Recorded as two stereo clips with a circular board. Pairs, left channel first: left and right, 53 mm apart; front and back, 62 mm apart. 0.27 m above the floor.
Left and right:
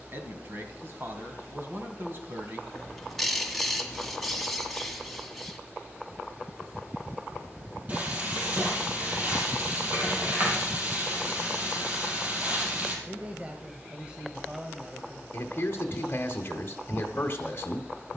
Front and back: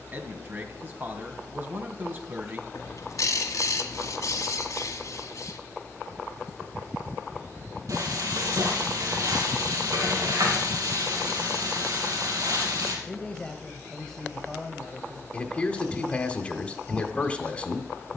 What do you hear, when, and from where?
0.1 s a man speaking: 125° right, 2.5 m
2.7 s a bird: 5° left, 1.5 m
7.9 s frying: 150° right, 2.5 m
13.1 s a man speaking: 60° right, 1.4 m
15.3 s a man speaking: 50° left, 1.2 m